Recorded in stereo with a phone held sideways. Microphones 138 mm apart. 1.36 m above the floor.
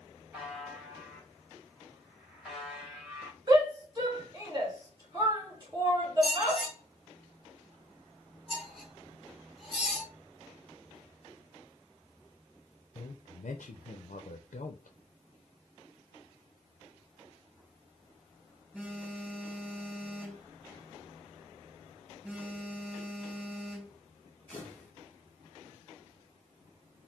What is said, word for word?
Mister Penis, turn toward the mouth. Don't mention him, mother, don't.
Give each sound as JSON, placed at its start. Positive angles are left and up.
{"t": 0.3, "sound": "a buzzer", "side_deg": -10, "distance_m": 1.7}
{"t": 3.5, "sound": "a shout", "side_deg": -30, "distance_m": 2.5}
{"t": 6.2, "sound": "a squeak", "side_deg": 0, "distance_m": 1.6}
{"t": 12.9, "sound": "a man speaking", "side_deg": 70, "distance_m": 0.6}
{"t": 17.6, "sound": "a phone buzzing", "side_deg": -10, "distance_m": 2.5}
{"t": 24.5, "sound": "a camera shutter", "side_deg": 10, "distance_m": 1.0}